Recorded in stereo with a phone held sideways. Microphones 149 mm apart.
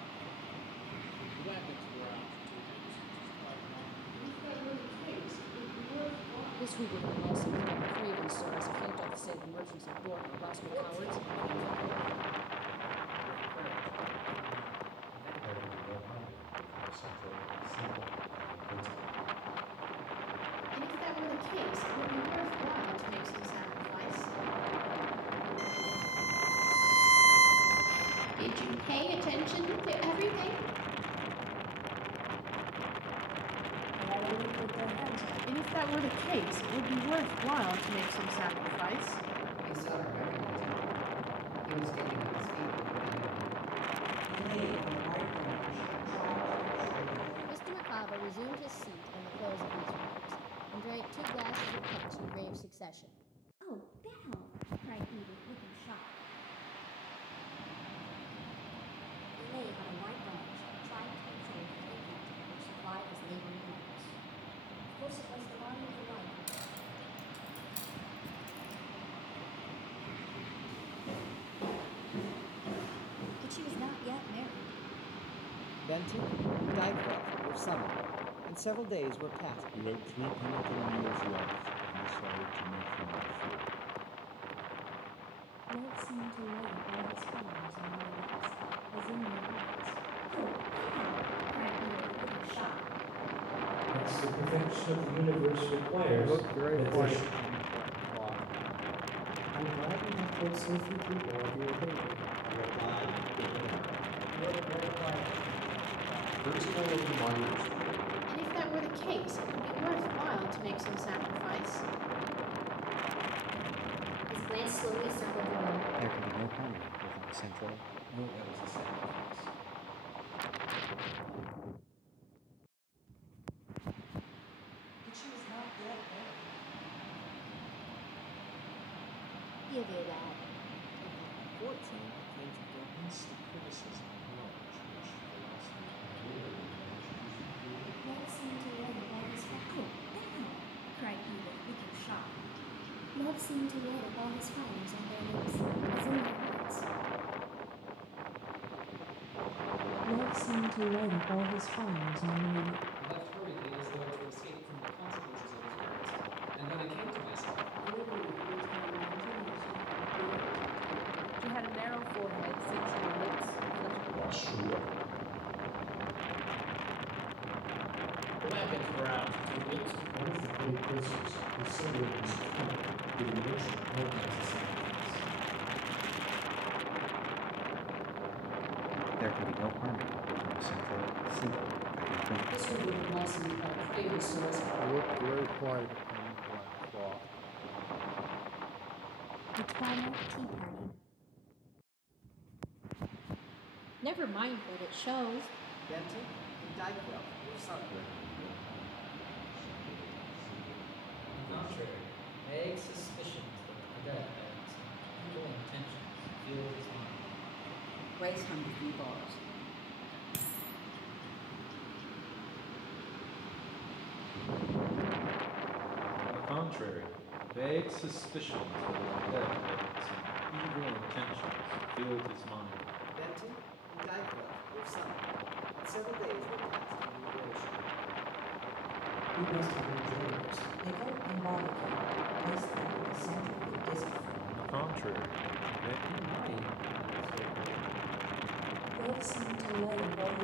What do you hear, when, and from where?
1.4 s a man speaking: 75° left (ahead or behind), 1.4 m; by 4.0 s 55° left (ahead or behind), 4.5 m
4.1 s a woman speaking: 70° right (ahead or behind), 4.5 m
6.6 s a woman speaking: 30° left (ahead or behind), 1.1 m
10.5 s a man speaking: 55° right (ahead or behind), 4.5 m
15.4 s a man speaking: 40° left (ahead or behind), 4 m
20.7 s a woman speaking: 65° right (ahead or behind), 4 m
25.6 s a violin: 45° left (ahead or behind), 0.7 m
28.4 s a woman speaking: 60° left (ahead or behind), 2.5 m
34.0 s a woman speaking: 30° right (ahead or behind), 5.5 m
35.5 s a woman speaking: 15° left (ahead or behind), 1.2 m
39.6 s a man speaking: 70° left (ahead or behind), 6.5 m
44.3 s a woman speaking: 45° left (ahead or behind), 5.5 m
47.5 s a woman speaking: 25° left (ahead or behind), 0.6 m
53.6 s a woman speaking: 55° left (ahead or behind), 0.9 m
59.4 s a woman speaking: 25° right (ahead or behind), 2 m
64.9 s a woman speaking: 15° right (ahead or behind), 5.5 m
66.5 s a dropped coin: 65° left (ahead or behind), 1.8 m
70.7 s footsteps: 50° left (ahead or behind), 8.5 m; by 73.8 s 40° left (ahead or behind), 9.5 m
73.4 s a woman speaking: 55° right (ahead or behind), 1.0 m
75.8 s a man speaking: 45° left (ahead or behind), 0.5 m
79.7 s a man speaking: 45° left (ahead or behind), 0.5 m
85.7 s a woman speaking: 40° right (ahead or behind), 1.1 m
90.3 s a woman speaking: 55° right (ahead or behind), 5.5 m
93.9 s a man speaking: 80° right, 3.5 m
96.2 s a man speaking: 10° left (ahead or behind), 1.3 m
99.5 s a man speaking: 20° right (ahead or behind), 2.5 m
102.4 s a man speaking: 80° left, 2.5 m
104.3 s a man speaking: 35° left (ahead or behind), 4.5 m
106.3 s a man speaking: 35° left (ahead or behind), 4.5 m
108.3 s a woman speaking: centre (ahead or behind), 2.5 m
114.3 s a woman speaking: 10° right (ahead or behind), 2.5 m
116.0 s a man speaking: 60° right (ahead or behind), 0.8 m
118.1 s a man speaking: 75° right (ahead or behind), 1.2 m
125.0 s a woman speaking: 25° left (ahead or behind), 6 m
129.7 s a woman speaking: 50° left (ahead or behind), 1.0 m
131.4 s a man speaking: 45° left (ahead or behind), 0.7 m
133.0 s a man speaking: 55° right (ahead or behind), 1.4 m
136.0 s a man speaking: 85° left, 5 m
138.0 s a woman speaking: 55° left (ahead or behind), 4.5 m
139.7 s a woman speaking: 75° left (ahead or behind), 1.3 m
143.2 s a woman speaking: 70° right (ahead or behind), 2.0 m
150.1 s a woman speaking: 20° left (ahead or behind), 1.1 m
153.0 s a man speaking: 65° right (ahead or behind), 7 m
157.8 s a woman speaking: 25° left (ahead or behind), 5.5 m
161.4 s a woman speaking: 10° left (ahead or behind), 0.7 m
164.1 s a man speaking: 45° left (ahead or behind), 4 m
168.4 s a man speaking: 10° left (ahead or behind), 4 m
170.1 s a man speaking: 80° right, 3.5 m
173.9 s a man speaking: 75° right (ahead or behind), 9.5 m
179.2 s a man speaking: 10° left (ahead or behind), 1.2 m
182.5 s a woman speaking: 40° left (ahead or behind), 6 m
184.8 s a man speaking: 25° right (ahead or behind), 0.8 m
189.6 s a woman speaking: 50° left (ahead or behind), 0.5 m
194.0 s a woman speaking: 35° right (ahead or behind), 1.2 m
195.8 s a man speaking: 5° right (ahead or behind), 3 m
197.9 s a man speaking: 65° right (ahead or behind), 4.5 m
201.2 s a man speaking: 70° left (ahead or behind), 3.5 m
208.2 s a woman speaking: 35° left (ahead or behind), 1.6 m
210.3 s a dropped coin: 50° right (ahead or behind), 1.3 m
216.2 s a man speaking: 5° right (ahead or behind), 1.6 m
223.1 s a man speaking: 70° right (ahead or behind), 3 m
229.3 s a man speaking: 20° left (ahead or behind), 7 m
230.8 s a woman speaking: 25° right (ahead or behind), 7.5 m
234.4 s a man speaking: 15° left (ahead or behind), 0.5 m
236.1 s a man speaking: 70° right (ahead or behind), 2.5 m
238.9 s a woman speaking: 20° right (ahead or behind), 4.5 m